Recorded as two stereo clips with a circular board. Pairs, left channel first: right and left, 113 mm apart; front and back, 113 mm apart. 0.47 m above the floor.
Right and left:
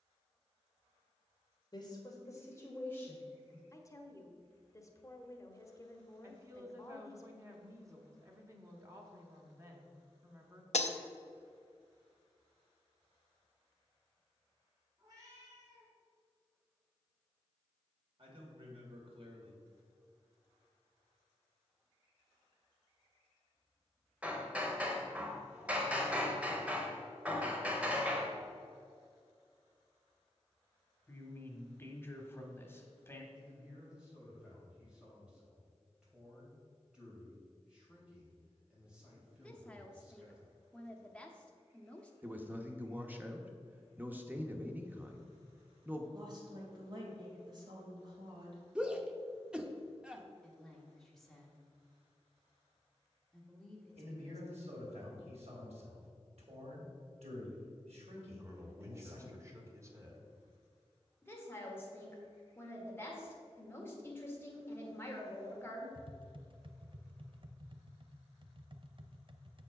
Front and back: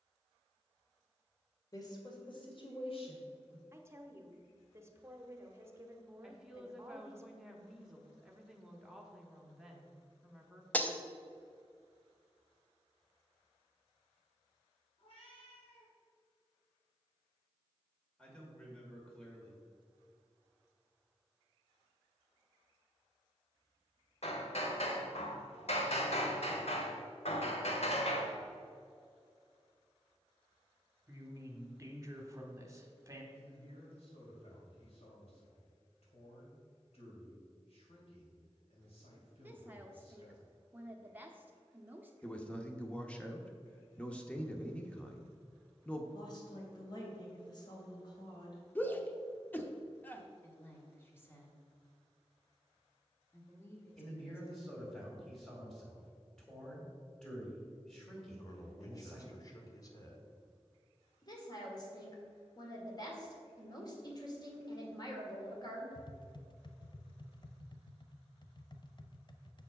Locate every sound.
1.7 s a woman speaking: 50° right, 1.6 m; by 3.6 s 10° right, 2 m
3.7 s a woman speaking: 130° right, 0.9 m
6.2 s a woman speaking: 100° left, 1.1 m
10.7 s breaking glass: 75° right, 0.6 m
15.0 s a cat meowing: 30° left, 2.5 m
18.2 s a man speaking: 80° left, 2 m
24.2 s hammering: 15° left, 1.0 m
31.1 s a man speaking: 145° right, 1.1 m
33.3 s a man speaking: 10° left, 3 m
39.4 s a woman speaking: 150° right, 0.7 m
42.2 s a man speaking: 55° left, 0.8 m
46.1 s a woman speaking: 45° left, 2.5 m
48.8 s a shout: 30° left, 0.7 m
50.4 s a woman speaking: 5° right, 1.3 m
54.0 s a man speaking: 85° left, 2.5 m
58.3 s a man speaking: 40° left, 1.3 m
61.2 s a woman speaking: 30° right, 1.7 m
66.0 s tapping: 50° left, 0.5 m